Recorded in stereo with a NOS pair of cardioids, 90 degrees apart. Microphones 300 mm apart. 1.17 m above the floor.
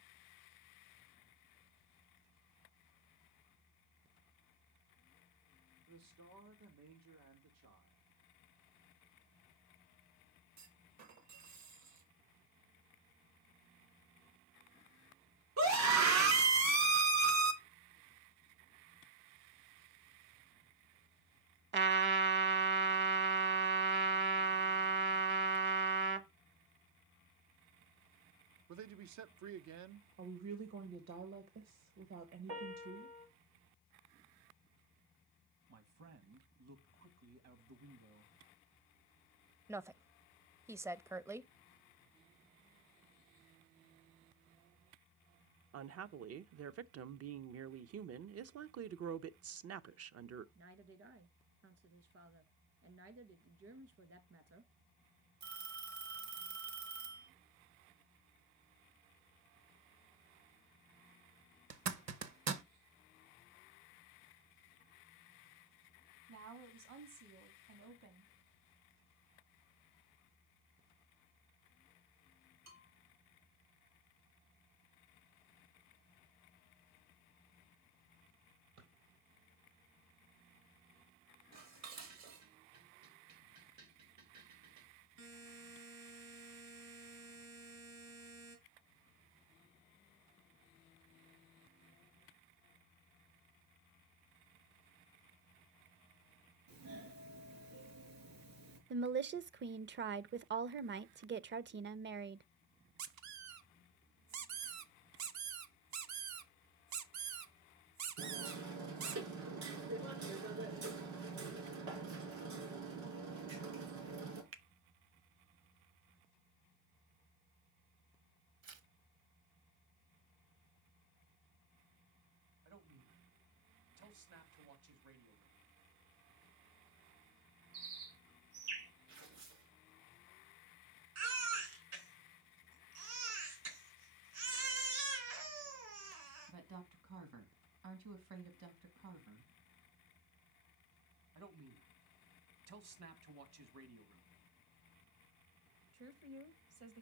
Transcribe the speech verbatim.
The Star, the Manger, and the Child. Were they to be set free again? Are we really going to die like this, without anything to eat? My friend looked quickly out of the window. Nothing, he said curtly. Unhappily, their victim, being merely human, is likely to grow a bit snappish under... Neither did I, answered his father, and neither did the Germans for that matter. Now it was unsealed and open. The malicious queen tried with all her might to get Troutina married. I don't mean it. Tell Snap to watch his radio. But Doctor Carver, aren't you afraid of Doctor Carver? I don't mean it. Tell Snap to watch his radio room. True for you, says the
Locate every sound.
5.9 s a man speaking: 65° right, 4 m
10.6 s a clunk: 70° right, 1.6 m
15.6 s a scream: 65° right, 3 m
21.7 s a trumpet: 40° right, 1.0 m
28.7 s a man speaking: 65° right, 0.6 m
30.2 s a woman speaking: 65° right, 1.5 m
32.5 s a piano: 70° right, 2.5 m
35.7 s a man speaking: 60° right, 1.6 m
39.7 s a woman speaking: 10° right, 0.5 m
45.7 s a woman speaking: 50° right, 0.6 m
50.5 s a woman speaking: 55° right, 1.9 m
55.4 s a phone ringing: 70° right, 1.8 m
61.7 s a zipper: 60° right, 1.1 m
66.3 s a woman speaking: 65° right, 2 m
72.7 s a bell: 65° right, 3.5 m
78.8 s a drawer: 65° right, 4.5 m
81.5 s dishes clattering: 65° right, 1.5 m
85.2 s a buzzer: 65° right, 3 m
96.7 s a doorbell: 65° right, 4 m
98.9 s a woman speaking: 35° right, 0.7 m
103.0 s a squeak: 70° right, 0.9 m
108.2 s hammering: 65° right, 3.5 m
114.5 s a finger snap: 45° right, 1.0 m
118.6 s tearing paper: 55° right, 1.3 m
122.7 s a man speaking: 70° right, 2.5 m
127.7 s a bird: 70° right, 3.5 m
129.1 s tearing paper: 65° right, 3.5 m
131.2 s a baby crying: 70° right, 3.5 m
136.5 s a woman speaking: 65° right, 2.5 m
141.3 s a man speaking: 60° right, 1.8 m
145.9 s a woman speaking: 50° right, 1.2 m